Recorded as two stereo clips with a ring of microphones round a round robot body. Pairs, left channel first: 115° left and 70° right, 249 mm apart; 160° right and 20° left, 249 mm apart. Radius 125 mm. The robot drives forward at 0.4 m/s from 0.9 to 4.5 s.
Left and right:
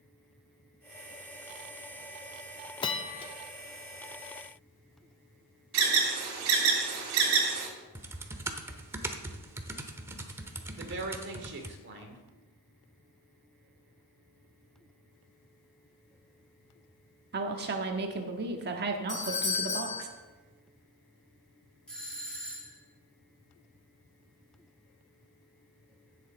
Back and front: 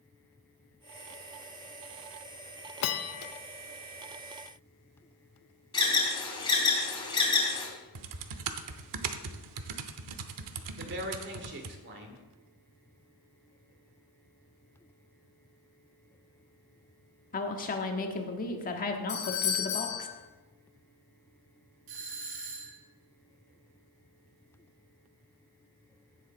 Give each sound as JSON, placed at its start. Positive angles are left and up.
{"t": 2.8, "sound": "a bell", "azimuth_deg": -175, "distance_m": 0.8}
{"t": 5.7, "sound": "an alarm", "azimuth_deg": -90, "distance_m": 3.0}
{"t": 8.0, "sound": "typing on a keyboard", "azimuth_deg": 15, "distance_m": 0.8}
{"t": 10.8, "sound": "a woman speaking", "azimuth_deg": -20, "distance_m": 1.9}
{"t": 17.3, "sound": "a woman speaking", "azimuth_deg": -110, "distance_m": 1.4}
{"t": 19.1, "sound": "a doorbell", "azimuth_deg": -175, "distance_m": 4.5}
{"t": 21.9, "sound": "a doorbell", "azimuth_deg": 25, "distance_m": 2.0}